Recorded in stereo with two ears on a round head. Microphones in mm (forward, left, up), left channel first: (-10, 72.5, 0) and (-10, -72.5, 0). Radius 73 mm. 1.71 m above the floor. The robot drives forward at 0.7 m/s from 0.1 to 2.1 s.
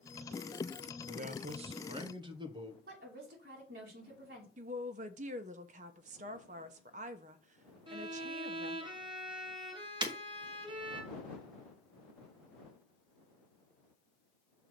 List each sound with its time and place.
1.1 s a man speaking: 60° right (ahead or behind), 0.7 m; by 2.8 s 30° right (ahead or behind), 1.2 m
2.9 s a woman speaking: 65° right (ahead or behind), 3.5 m
4.6 s a woman speaking: 45° right (ahead or behind), 0.8 m
7.9 s a violin: 30° right (ahead or behind), 1.6 m
10.0 s breaking glass: 30° right (ahead or behind), 1.1 m